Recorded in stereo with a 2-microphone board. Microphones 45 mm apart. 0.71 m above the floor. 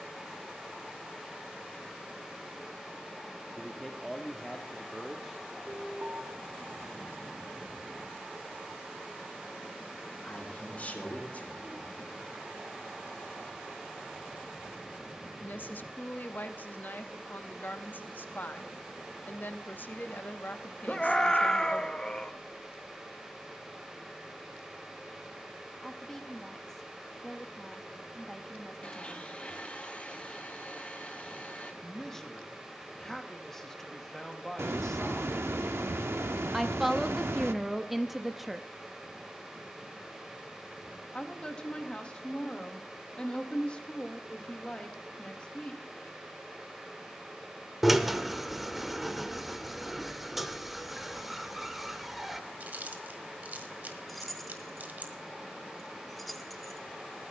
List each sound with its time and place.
3.6 s a man speaking: 5° left (ahead or behind), 0.9 m
5.7 s an alarm: 35° right (ahead or behind), 1.2 m
10.2 s a man speaking: 35° left (ahead or behind), 2 m
15.4 s a woman speaking: 45° left (ahead or behind), 0.7 m
20.9 s a scream: 15° left (ahead or behind), 0.8 m
25.8 s a woman speaking: 10° left (ahead or behind), 0.9 m
28.8 s a blender: 30° left (ahead or behind), 0.9 m
31.8 s a man speaking: 10° left (ahead or behind), 1.0 m
34.6 s a hiss: 70° right (ahead or behind), 0.7 m
36.5 s a woman speaking: 5° right (ahead or behind), 0.7 m
41.1 s a woman speaking: 25° left (ahead or behind), 1.1 m
47.8 s a drill: 5° right (ahead or behind), 0.7 m
52.6 s chewing: 40° right (ahead or behind), 1.7 m
54.1 s keys jangling: 5° left (ahead or behind), 0.8 m